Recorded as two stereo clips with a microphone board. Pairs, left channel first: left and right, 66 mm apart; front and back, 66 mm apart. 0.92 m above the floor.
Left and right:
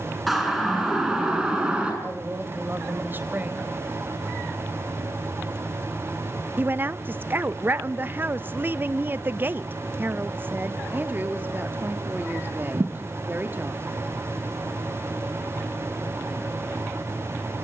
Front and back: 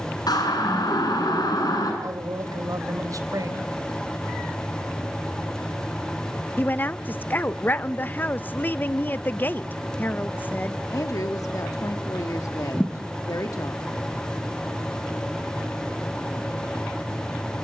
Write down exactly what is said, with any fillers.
Oh, we love them in spring. He went out to scout round the house, leaving me at the gate, Harold said. Andrew was about twenty-four years of age, very tall.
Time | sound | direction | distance
0.3 | a siren | straight ahead | 8 m
2.0 | a woman speaking | 150° right | 4 m
6.6 | a woman speaking | 45° right | 0.7 m
10.9 | a woman speaking | 30° right | 1.5 m
12.7 | a thud | 70° right | 3 m